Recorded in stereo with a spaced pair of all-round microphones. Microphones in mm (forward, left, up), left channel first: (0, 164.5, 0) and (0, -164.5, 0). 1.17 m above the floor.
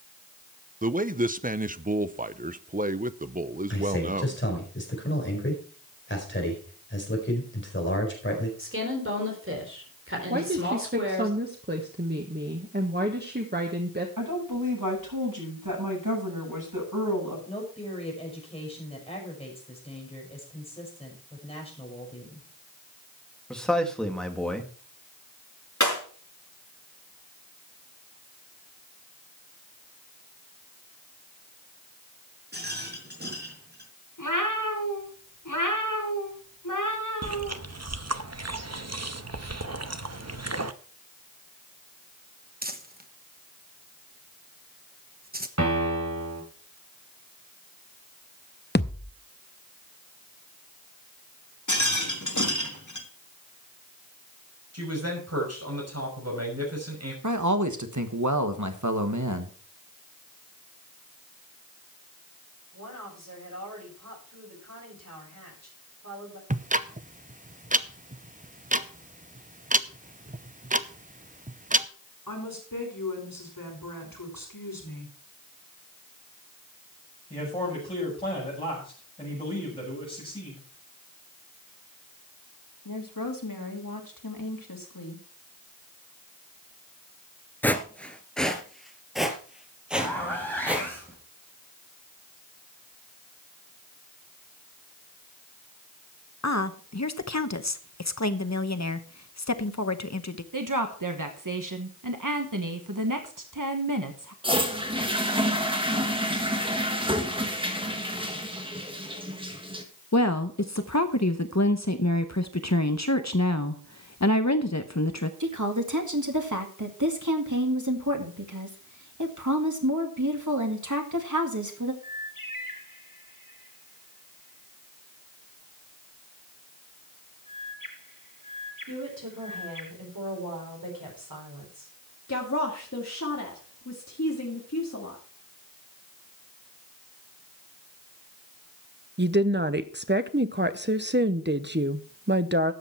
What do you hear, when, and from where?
0.8 s a man speaking: 25° right (ahead or behind), 0.6 m
3.7 s a man speaking: 35° left (ahead or behind), 4.5 m
8.6 s a woman speaking: 40° right (ahead or behind), 3.5 m
10.3 s a woman speaking: 30° right (ahead or behind), 1.2 m
14.2 s a woman speaking: 75° right (ahead or behind), 8 m
17.5 s a woman speaking: 20° left (ahead or behind), 6 m
23.5 s a man speaking: centre (ahead or behind), 1.6 m
25.8 s breaking glass: 60° left (ahead or behind), 5 m
32.5 s a rattle: 30° right (ahead or behind), 4 m
34.2 s a cat meowing: 65° left (ahead or behind), 4 m
37.2 s chewing: 50° right (ahead or behind), 0.8 m
42.6 s crumpling: 30° right (ahead or behind), 1.0 m
45.6 s a piano: 55° right (ahead or behind), 3 m
48.8 s a thud: 30° left (ahead or behind), 0.6 m
51.7 s a rattle: 60° left (ahead or behind), 1.9 m
54.7 s a man speaking: 50° right (ahead or behind), 5.5 m
57.2 s a man speaking: 60° right (ahead or behind), 1.3 m
62.7 s a woman speaking: 55° right (ahead or behind), 6.5 m
66.5 s ticking: 25° right (ahead or behind), 0.7 m
72.3 s a woman speaking: 85° left, 5 m
77.3 s a man speaking: 15° left (ahead or behind), 7 m
82.8 s a woman speaking: 80° left, 2.5 m
87.6 s footsteps: 5° left (ahead or behind), 1.1 m; by 90.9 s 5° right (ahead or behind), 2 m
89.9 s a zipper: 5° left (ahead or behind), 4.5 m
96.4 s a woman speaking: 55° left (ahead or behind), 1.0 m
100.5 s a woman speaking: 70° right (ahead or behind), 1.3 m
104.4 s a toilet flushing: 15° right (ahead or behind), 1.6 m
110.1 s a woman speaking: 55° left (ahead or behind), 0.8 m
115.4 s a woman speaking: 60° right (ahead or behind), 2 m
122.0 s a bird: 75° left (ahead or behind), 5 m
128.9 s a woman speaking: 80° right, 4.5 m
132.3 s a woman speaking: 55° left (ahead or behind), 1.9 m
139.2 s a woman speaking: 35° right (ahead or behind), 0.7 m